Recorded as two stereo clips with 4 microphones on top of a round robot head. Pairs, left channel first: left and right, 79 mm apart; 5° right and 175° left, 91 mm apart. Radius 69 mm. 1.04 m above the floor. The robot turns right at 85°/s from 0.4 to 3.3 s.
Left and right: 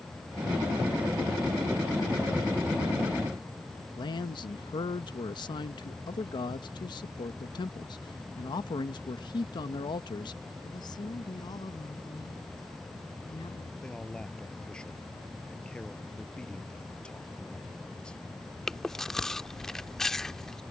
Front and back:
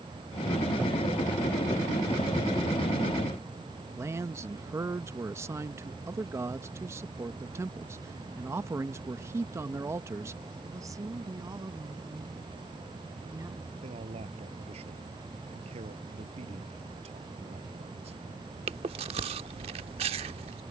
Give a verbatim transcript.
Lambs and birds were assigned to other gods to support their temples, and offerings were heaped on their altars. You see, they all of them. Yep. They all laughed artificially, and Carol repeating them, talking like birds.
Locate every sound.
4.0 s a man speaking: 115° left
10.6 s a woman speaking: 120° left
13.8 s a man speaking: 170° left
18.7 s chewing: 175° left